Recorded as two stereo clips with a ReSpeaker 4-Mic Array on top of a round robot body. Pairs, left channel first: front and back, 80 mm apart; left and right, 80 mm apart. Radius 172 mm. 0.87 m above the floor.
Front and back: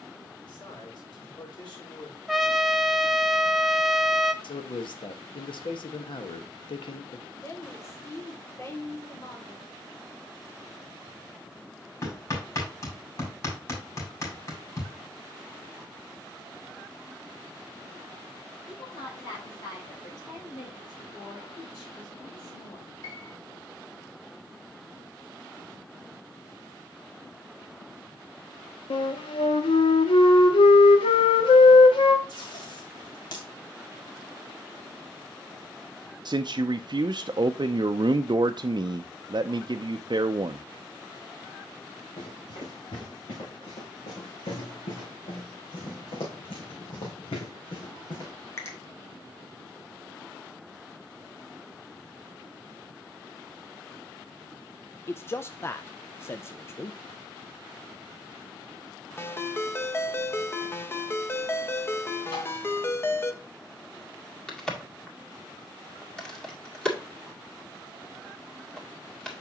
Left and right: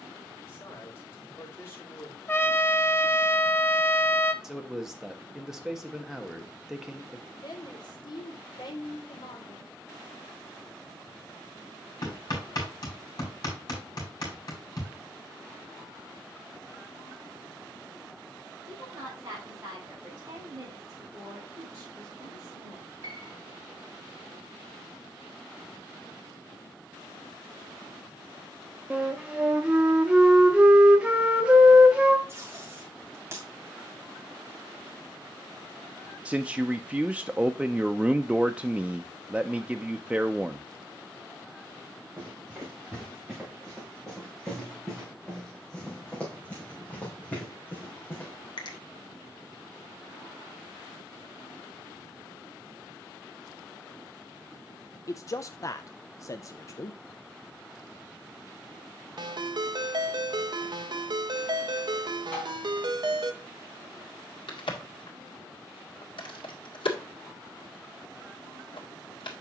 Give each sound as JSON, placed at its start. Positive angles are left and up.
{"t": 0.4, "sound": "a man speaking", "azimuth_deg": 30, "distance_m": 4.5}
{"t": 2.3, "sound": "a trumpet", "azimuth_deg": 90, "distance_m": 1.0}
{"t": 4.4, "sound": "a man speaking", "azimuth_deg": -5, "distance_m": 1.4}
{"t": 7.3, "sound": "a woman speaking", "azimuth_deg": 55, "distance_m": 1.9}
{"t": 12.0, "sound": "hammering", "azimuth_deg": 50, "distance_m": 4.0}
{"t": 18.7, "sound": "a woman speaking", "azimuth_deg": -25, "distance_m": 4.0}
{"t": 23.0, "sound": "a piano", "azimuth_deg": -45, "distance_m": 2.5}
{"t": 28.9, "sound": "a flute", "azimuth_deg": -15, "distance_m": 0.6}
{"t": 32.3, "sound": "tape being pulled", "azimuth_deg": -30, "distance_m": 0.5}
{"t": 36.2, "sound": "a man speaking", "azimuth_deg": -165, "distance_m": 0.5}
{"t": 42.2, "sound": "running footsteps", "azimuth_deg": -10, "distance_m": 5.0}
{"t": 48.6, "sound": "a finger snap", "azimuth_deg": 60, "distance_m": 1.3}
{"t": 55.1, "sound": "a man speaking", "azimuth_deg": 50, "distance_m": 0.6}
{"t": 59.2, "sound": "a ringtone", "azimuth_deg": -60, "distance_m": 0.8}
{"t": 62.3, "sound": "tapping", "azimuth_deg": 15, "distance_m": 4.0}
{"t": 64.5, "sound": "a crack", "azimuth_deg": 80, "distance_m": 2.0}